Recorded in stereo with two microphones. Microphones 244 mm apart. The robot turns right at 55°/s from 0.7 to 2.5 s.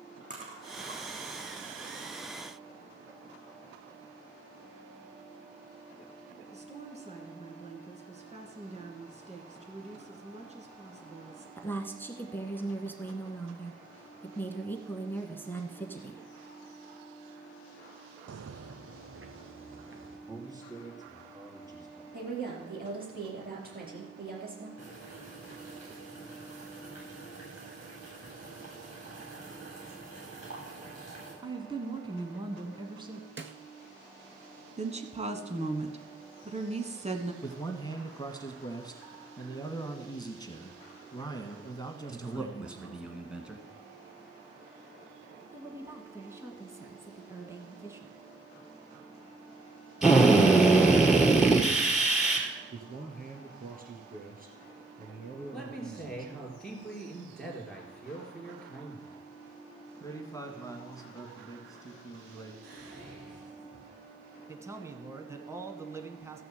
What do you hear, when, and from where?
0.3 s chewing: 30° right (ahead or behind), 2.5 m; by 2.5 s 55° right (ahead or behind), 2.5 m
6.5 s a woman speaking: 25° right (ahead or behind), 2 m
11.6 s a woman speaking: 10° left (ahead or behind), 1.3 m
18.3 s footsteps: 80° right, 0.5 m; by 20.2 s 50° right (ahead or behind), 3.5 m
20.3 s a man speaking: 15° right (ahead or behind), 3 m
22.1 s a woman speaking: 35° right (ahead or behind), 4 m
24.8 s boiling: 85° right, 8.5 m
31.4 s a woman speaking: 20° right (ahead or behind), 1.0 m
33.4 s a snare drum: 50° right (ahead or behind), 0.9 m
34.8 s a woman speaking: 25° right (ahead or behind), 1.2 m
37.4 s a man speaking: 15° left (ahead or behind), 1.2 m
42.1 s a man speaking: 5° right (ahead or behind), 1.3 m
45.5 s a woman speaking: 10° right (ahead or behind), 1.6 m
50.0 s a drill: centre (ahead or behind), 2.5 m
52.7 s a man speaking: 35° right (ahead or behind), 2.5 m
55.5 s a man speaking: 5° left (ahead or behind), 3 m
60.0 s a man speaking: 15° left (ahead or behind), 1.6 m
62.6 s whispering: 75° right (ahead or behind), 6 m
64.5 s a man speaking: 10° right (ahead or behind), 1.0 m